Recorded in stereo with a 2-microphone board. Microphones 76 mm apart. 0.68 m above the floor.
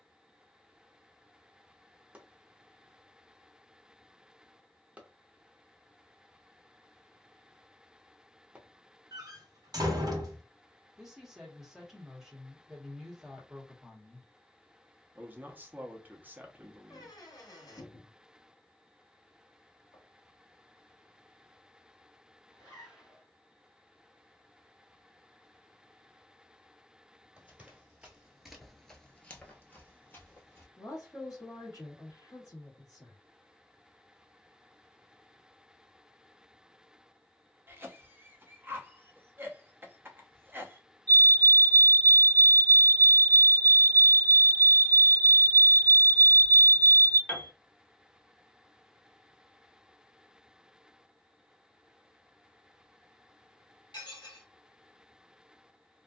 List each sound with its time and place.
2.1 s chopping: 15° right (ahead or behind), 0.5 m
9.1 s a door slam: 55° right (ahead or behind), 0.8 m
11.0 s a woman speaking: centre (ahead or behind), 1.0 m
15.2 s a man speaking: 25° right (ahead or behind), 0.6 m
16.9 s a squeak: 55° left (ahead or behind), 1.0 m
22.5 s a zipper: 35° left (ahead or behind), 1.7 m
27.4 s running footsteps: 20° right (ahead or behind), 1.0 m; by 30.7 s 30° left (ahead or behind), 1.2 m
30.8 s a woman speaking: 40° left (ahead or behind), 1.5 m
37.7 s a cough: 25° right (ahead or behind), 0.6 m
41.1 s a fire alarm: 15° left (ahead or behind), 1.5 m
47.3 s a piano: 25° left (ahead or behind), 0.9 m
53.9 s dishes clattering: 75° left (ahead or behind), 1.2 m